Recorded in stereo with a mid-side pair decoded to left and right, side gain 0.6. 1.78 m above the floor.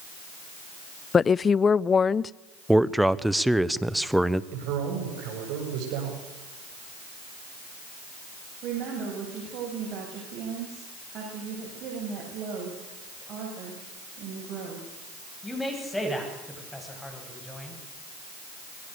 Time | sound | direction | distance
1.1 | a woman speaking | 30° left | 0.6 m
2.7 | a man speaking | straight ahead | 1.1 m
4.5 | a man speaking | 70° right | 8 m
8.6 | a woman speaking | 50° right | 9.5 m
15.4 | a man speaking | 5° left | 9.5 m